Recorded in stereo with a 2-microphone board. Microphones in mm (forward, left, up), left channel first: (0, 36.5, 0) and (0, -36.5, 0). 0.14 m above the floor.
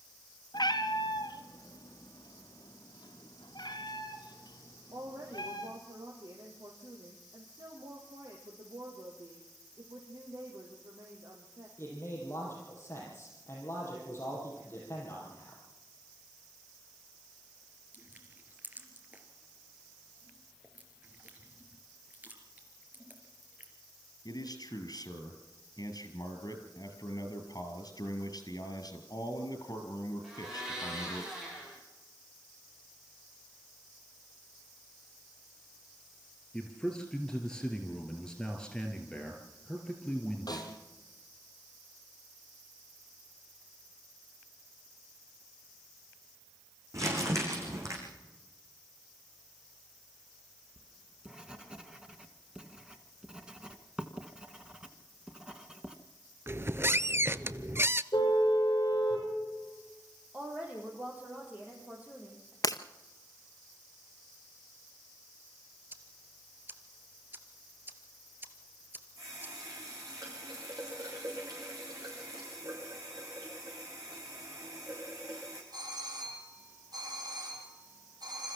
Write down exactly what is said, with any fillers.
Already would Walsarautia and Fortuny, and still more quiet would the Borgo be, if with new neighbors it remained unchecked. It made logical sense, and logic was all he could depend on now. It is true, sir, answered Margaret, after another pause, during which the eyes of all in the courtroom were fixed upon the witness. He had frisked into the sitting room and was now standing there, perfectly winded. Already were Walsarautia and Fortuny.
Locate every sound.
0.5 s a cat meowing: 75° left (ahead or behind), 2 m; by 5.8 s 65° left (ahead or behind), 6 m
4.9 s a woman speaking: 65° right (ahead or behind), 4 m
11.8 s a man speaking: 35° left (ahead or behind), 5.5 m
17.9 s crushing: 20° right (ahead or behind), 3 m
24.2 s a man speaking: 65° left (ahead or behind), 3.5 m
30.2 s a blender: 5° right (ahead or behind), 8.5 m
36.5 s a man speaking: 10° left (ahead or behind), 2.5 m
40.5 s a snare drum: 65° left (ahead or behind), 2.5 m
46.9 s crumpling: 45° right (ahead or behind), 7 m
50.8 s writing: 10° right (ahead or behind), 1.5 m
56.5 s a squeak: 35° right (ahead or behind), 0.6 m
58.1 s a car horn: 70° left (ahead or behind), 6 m
60.3 s a woman speaking: 20° right (ahead or behind), 5 m
62.6 s breaking glass: 60° left (ahead or behind), 1.0 m
65.9 s ticking: 25° right (ahead or behind), 1.6 m
69.2 s a running tap: 50° right (ahead or behind), 6.5 m
75.7 s a doorbell: 65° right (ahead or behind), 6 m